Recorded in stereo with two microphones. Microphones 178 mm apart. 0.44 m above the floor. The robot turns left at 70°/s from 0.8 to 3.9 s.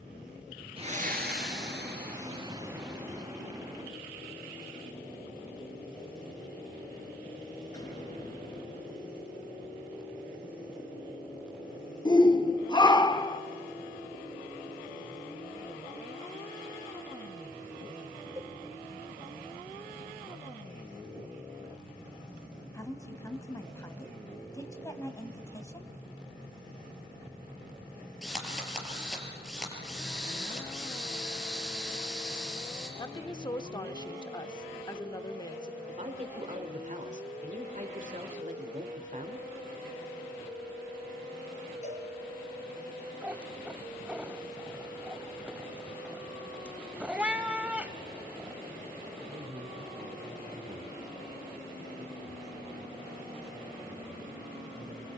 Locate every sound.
0.8 s breathing: 35° right, 2.5 m; by 3.2 s 155° left, 2.5 m
7.7 s an explosion: 20° left (ahead or behind), 5.5 m
12.1 s a shout: 25° left (ahead or behind), 0.8 m
18.4 s a cowbell: 20° right (ahead or behind), 0.5 m
22.7 s a woman speaking: 20° left (ahead or behind), 2.5 m
28.2 s a drill: centre (ahead or behind), 5 m
33.0 s a woman speaking: 25° left (ahead or behind), 0.8 m
35.9 s a woman speaking: 45° right (ahead or behind), 1.5 m
41.8 s a cowbell: 45° left (ahead or behind), 4 m
43.2 s a cat meowing: 5° right (ahead or behind), 0.8 m
49.2 s a man speaking: 40° right (ahead or behind), 1.4 m